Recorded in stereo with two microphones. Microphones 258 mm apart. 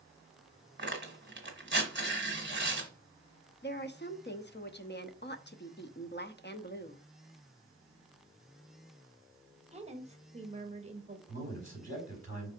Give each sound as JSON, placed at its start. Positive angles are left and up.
{"t": 0.8, "sound": "tearing paper", "side_deg": -40, "distance_m": 1.7}
{"t": 3.6, "sound": "a woman speaking", "side_deg": 40, "distance_m": 0.8}
{"t": 9.7, "sound": "a woman speaking", "side_deg": -25, "distance_m": 1.1}
{"t": 11.3, "sound": "a man speaking", "side_deg": 80, "distance_m": 4.0}